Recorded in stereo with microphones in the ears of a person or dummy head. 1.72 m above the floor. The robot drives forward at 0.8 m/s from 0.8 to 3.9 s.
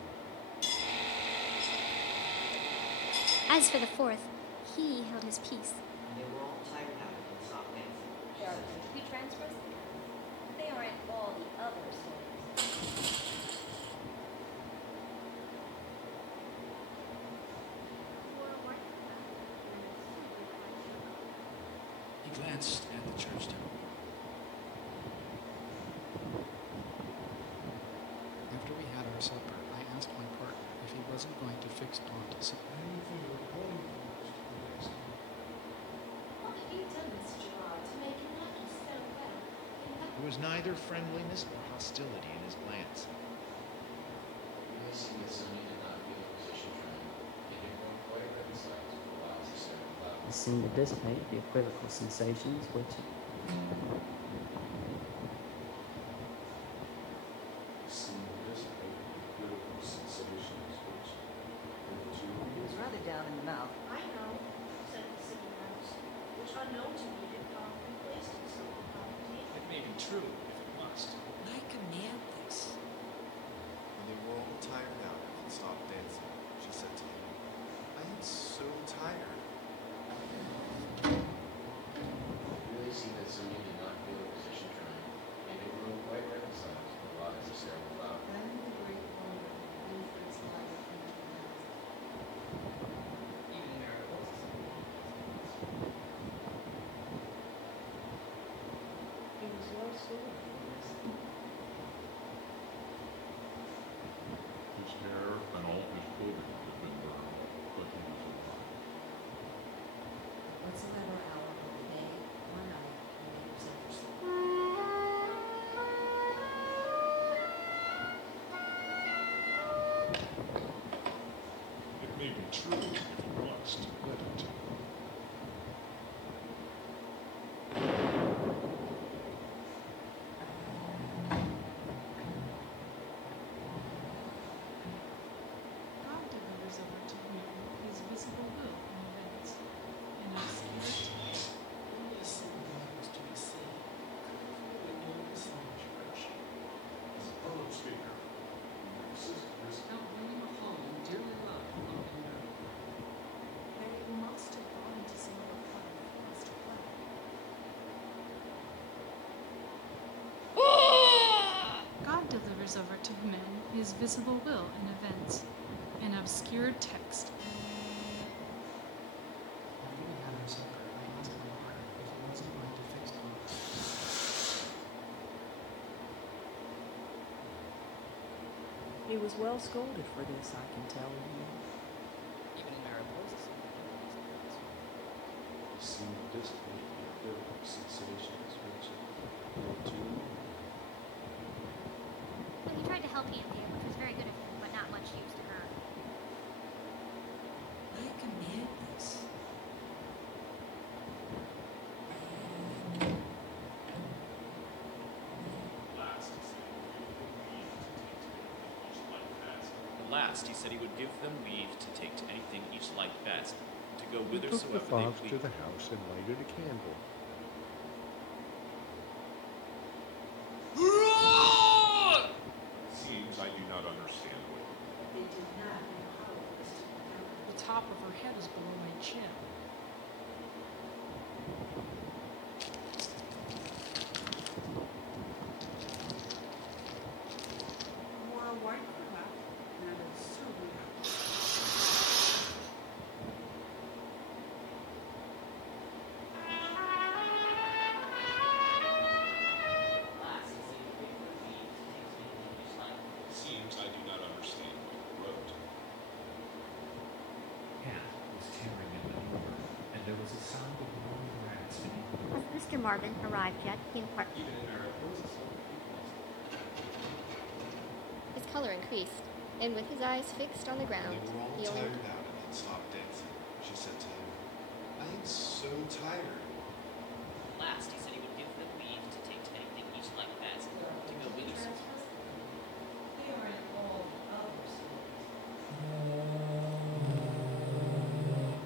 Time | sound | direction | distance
0.6 | cutlery clinking | 40° left (ahead or behind) | 8.5 m
3.5 | a woman speaking | 70° left (ahead or behind) | 0.5 m
6.1 | a man speaking | 5° left (ahead or behind) | 5.5 m
8.4 | a woman speaking | 15° left (ahead or behind) | 4 m
12.6 | crushing | 25° right (ahead or behind) | 1.0 m
18.2 | a woman speaking | 55° right (ahead or behind) | 1.1 m
22.2 | a man speaking | 65° left (ahead or behind) | 2.0 m
28.5 | a man speaking | 70° left (ahead or behind) | 1.1 m
32.7 | a man speaking | 50° left (ahead or behind) | 7 m
36.4 | a woman speaking | 35° left (ahead or behind) | 5.5 m
40.2 | a man speaking | 45° left (ahead or behind) | 0.9 m
44.5 | a man speaking | 30° right (ahead or behind) | 8.5 m
50.3 | a man speaking | 60° left (ahead or behind) | 0.6 m
53.5 | a guitar | 45° right (ahead or behind) | 1.1 m
57.8 | a man speaking | 25° left (ahead or behind) | 9 m
62.5 | a man speaking | 20° left (ahead or behind) | 1.7 m
63.9 | a woman speaking | centre (ahead or behind) | 5.5 m
69.5 | a man speaking | 60° right (ahead or behind) | 2 m
71.4 | a woman speaking | 65° left (ahead or behind) | 1.2 m
74.0 | a man speaking | 70° left (ahead or behind) | 2 m
80.1 | a sliding door | 65° right (ahead or behind) | 2.5 m
82.5 | a man speaking | 5° left (ahead or behind) | 9.5 m
88.2 | a woman speaking | 80° left | 8.5 m
93.5 | a man speaking | 55° left (ahead or behind) | 9.5 m
99.4 | a woman speaking | 5° left (ahead or behind) | 2.5 m
101.0 | a thud | 45° right (ahead or behind) | 3 m
104.8 | a man speaking | 60° right (ahead or behind) | 1.1 m
110.5 | a woman speaking | 70° right (ahead or behind) | 1.6 m
114.2 | a flute | 15° right (ahead or behind) | 4 m
120.1 | a toilet flushing | 25° right (ahead or behind) | 1.3 m
122.0 | a man speaking | 35° right (ahead or behind) | 2.0 m
127.7 | an explosion | centre (ahead or behind) | 0.6 m
130.4 | a sliding door | 15° left (ahead or behind) | 1.7 m
136.0 | a woman speaking | 65° right (ahead or behind) | 0.9 m
140.4 | running footsteps | 25° right (ahead or behind) | 8 m
141.9 | a woman speaking | 85° left | 6 m
147.1 | a man speaking | 40° left (ahead or behind) | 4.5 m
149.9 | a woman speaking | 50° right (ahead or behind) | 2.5 m
153.8 | a woman speaking | 55° left (ahead or behind) | 2 m
160.6 | a scream | 10° left (ahead or behind) | 1.3 m
162.0 | a woman speaking | 70° right (ahead or behind) | 0.6 m
167.4 | an alarm | 70° left (ahead or behind) | 6 m
169.8 | a man speaking | 70° right (ahead or behind) | 2 m
173.5 | a whoosh | 65° left (ahead or behind) | 4.5 m
179.1 | a woman speaking | 20° left (ahead or behind) | 0.8 m
182.6 | a man speaking | 75° left (ahead or behind) | 1.1 m
185.7 | a man speaking | 20° right (ahead or behind) | 3 m
192.7 | a woman speaking | 70° right (ahead or behind) | 0.8 m
197.9 | a woman speaking | 80° left | 3 m
202.1 | a sliding door | 35° right (ahead or behind) | 1.0 m
205.8 | a man speaking | 80° left | 8.5 m
210.0 | a man speaking | 40° right (ahead or behind) | 1.3 m
214.3 | a man speaking | 40° left (ahead or behind) | 0.7 m
220.8 | a shout | 85° left | 0.9 m
222.7 | a man speaking | 15° right (ahead or behind) | 1.8 m
225.0 | a woman speaking | 35° left (ahead or behind) | 5.5 m
227.5 | a woman speaking | 65° right (ahead or behind) | 1.0 m
232.6 | tearing paper | 55° left (ahead or behind) | 1.3 m
238.2 | a woman speaking | 50° left (ahead or behind) | 2 m
241.0 | a whoosh | 80° right | 1.9 m
246.3 | a trumpet | 70° left (ahead or behind) | 8.5 m
250.1 | a man speaking | 35° left (ahead or behind) | 5 m
253.2 | a man speaking | 30° right (ahead or behind) | 4 m
257.8 | a man speaking | 45° right (ahead or behind) | 1.5 m
262.3 | a woman speaking | 15° left (ahead or behind) | 0.6 m
264.3 | a man speaking | 70° left (ahead or behind) | 9.5 m
266.4 | a rattle | 80° right | 7.5 m
268.4 | a woman speaking | 15° right (ahead or behind) | 0.7 m
271.0 | a man speaking | 40° left (ahead or behind) | 5 m
277.5 | a man speaking | 50° left (ahead or behind) | 3.5 m
280.7 | a woman speaking | 50° right (ahead or behind) | 4.5 m
285.7 | singing | 35° right (ahead or behind) | 3 m